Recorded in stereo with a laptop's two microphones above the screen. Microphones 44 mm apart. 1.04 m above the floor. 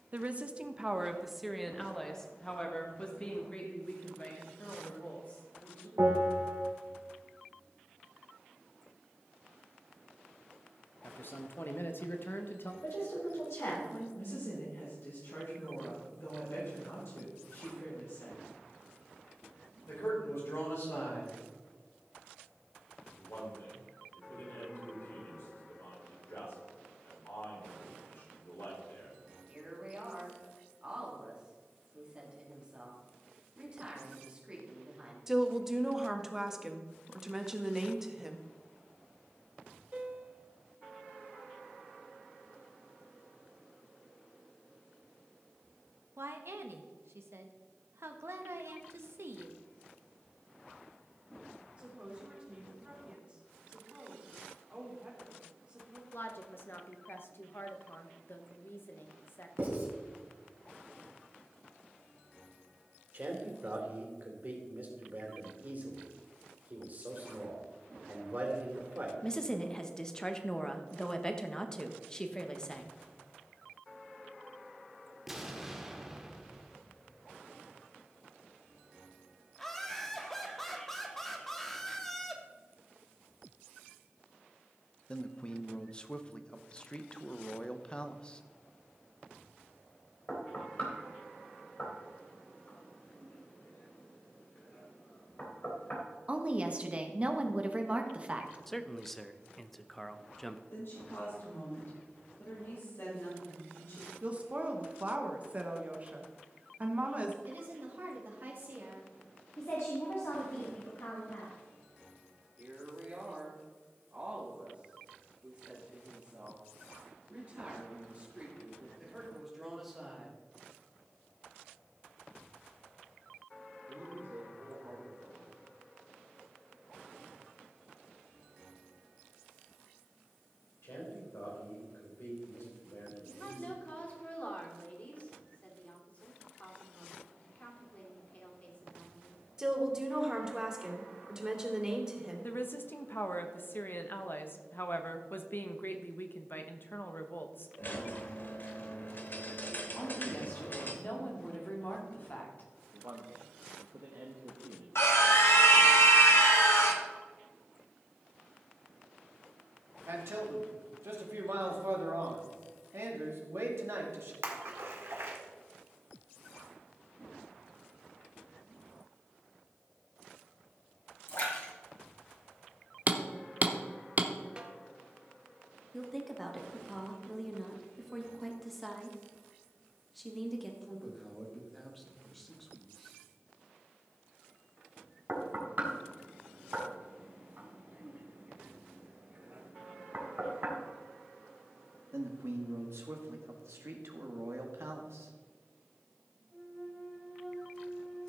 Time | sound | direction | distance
0.1 | a woman speaking | 35° right (ahead or behind) | 1.0 m
6.0 | a bell | 75° right (ahead or behind) | 3 m
11.0 | a man speaking | 50° left (ahead or behind) | 0.7 m
12.8 | a woman speaking | 70° left (ahead or behind) | 4 m
14.1 | a woman speaking | 70° left (ahead or behind) | 4.5 m
19.9 | a man speaking | 80° left | 5 m
23.2 | a man speaking | 80° left | 5 m
29.5 | a woman speaking | 25° right (ahead or behind) | 2.5 m
35.3 | a woman speaking | 10° right (ahead or behind) | 1.5 m
39.9 | a piano | 30° right (ahead or behind) | 2.5 m
46.2 | a woman speaking | 70° right (ahead or behind) | 1.0 m
51.8 | a woman speaking | 30° right (ahead or behind) | 2.5 m
56.1 | a woman speaking | 55° left (ahead or behind) | 1.2 m
59.6 | writing | 60° right (ahead or behind) | 3.5 m
63.1 | a man speaking | 40° right (ahead or behind) | 3 m
69.2 | a woman speaking | 20° left (ahead or behind) | 1.3 m
75.3 | an explosion | 10° right (ahead or behind) | 1.2 m
79.5 | laughter | 10° left (ahead or behind) | 2.5 m
85.1 | a man speaking | 25° left (ahead or behind) | 0.9 m
90.3 | knocking | 35° left (ahead or behind) | 3.5 m
96.3 | a woman speaking | 30° right (ahead or behind) | 1.3 m
98.7 | a man speaking | 5° left (ahead or behind) | 0.5 m
100.7 | a woman speaking | 60° left (ahead or behind) | 5 m
104.2 | a woman speaking | 35° right (ahead or behind) | 0.9 m
107.4 | a woman speaking | 55° right (ahead or behind) | 2.5 m
109.6 | a woman speaking | 70° left (ahead or behind) | 2 m
112.6 | a woman speaking | 40° right (ahead or behind) | 3.5 m
119.0 | a man speaking | 5° right (ahead or behind) | 3 m
123.9 | a man speaking | 80° right | 3.5 m
130.8 | a man speaking | 85° left | 4.5 m
133.3 | a woman speaking | 35° left (ahead or behind) | 3 m
139.6 | a woman speaking | 15° right (ahead or behind) | 2.5 m
142.4 | a woman speaking | 55° left (ahead or behind) | 1.1 m
147.8 | a squeak | 50° left (ahead or behind) | 1.0 m
149.9 | a woman speaking | 45° left (ahead or behind) | 2.0 m
152.9 | a man speaking | 75° right (ahead or behind) | 1.1 m
154.9 | a scream | 75° left (ahead or behind) | 1.9 m
160.1 | a man speaking | 75° right (ahead or behind) | 2.5 m
164.4 | a splash | 65° right (ahead or behind) | 2.0 m
171.3 | a splash | 60° left (ahead or behind) | 3 m
173.1 | hammering | 40° right (ahead or behind) | 0.8 m
174.6 | a snare drum | 20° right (ahead or behind) | 1.4 m
175.9 | a woman speaking | 5° left (ahead or behind) | 2 m
180.8 | a man speaking | 5° left (ahead or behind) | 1.5 m
185.3 | knocking | 45° right (ahead or behind) | 3.5 m
192.1 | a man speaking | 75° right (ahead or behind) | 1.8 m
196.5 | a flute | 10° left (ahead or behind) | 2.5 m